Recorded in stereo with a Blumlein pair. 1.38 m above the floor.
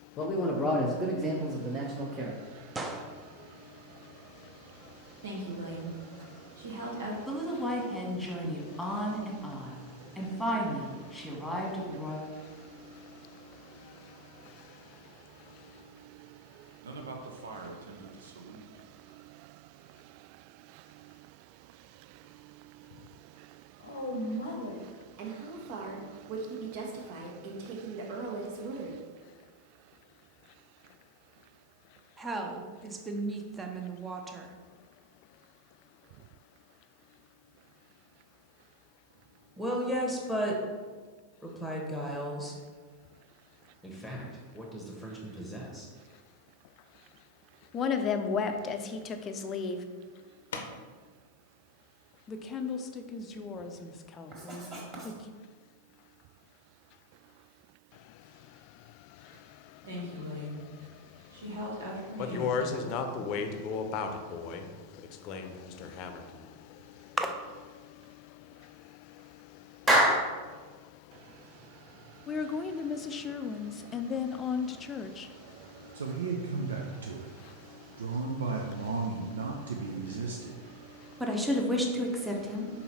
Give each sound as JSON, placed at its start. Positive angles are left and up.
{"t": 0.2, "sound": "a man speaking", "azimuth_deg": 35, "distance_m": 0.8}
{"t": 2.8, "sound": "a gunshot", "azimuth_deg": -15, "distance_m": 0.7}
{"t": 5.2, "sound": "a woman speaking", "azimuth_deg": -65, "distance_m": 1.1}
{"t": 7.3, "sound": "a woman speaking", "azimuth_deg": 0, "distance_m": 1.5}
{"t": 16.8, "sound": "a man speaking", "azimuth_deg": -70, "distance_m": 0.9}
{"t": 23.8, "sound": "a woman speaking", "azimuth_deg": 70, "distance_m": 0.8}
{"t": 25.2, "sound": "a woman speaking", "azimuth_deg": -50, "distance_m": 1.3}
{"t": 32.2, "sound": "a woman speaking", "azimuth_deg": -15, "distance_m": 0.8}
{"t": 39.6, "sound": "a woman speaking", "azimuth_deg": 0, "distance_m": 1.3}
{"t": 43.8, "sound": "a man speaking", "azimuth_deg": 5, "distance_m": 1.2}
{"t": 47.7, "sound": "a woman speaking", "azimuth_deg": 30, "distance_m": 0.6}
{"t": 50.5, "sound": "a pop", "azimuth_deg": 65, "distance_m": 0.7}
{"t": 52.3, "sound": "a woman speaking", "azimuth_deg": 25, "distance_m": 0.6}
{"t": 54.3, "sound": "writing", "azimuth_deg": -30, "distance_m": 1.8}
{"t": 59.9, "sound": "a woman speaking", "azimuth_deg": -65, "distance_m": 2.0}
{"t": 62.2, "sound": "a man speaking", "azimuth_deg": 40, "distance_m": 0.7}
{"t": 67.2, "sound": "a splash", "azimuth_deg": 0, "distance_m": 0.5}
{"t": 69.9, "sound": "a clap", "azimuth_deg": -10, "distance_m": 1.5}
{"t": 72.3, "sound": "a woman speaking", "azimuth_deg": 25, "distance_m": 0.5}
{"t": 76.0, "sound": "a man speaking", "azimuth_deg": -70, "distance_m": 0.5}
{"t": 81.2, "sound": "a woman speaking", "azimuth_deg": 0, "distance_m": 0.9}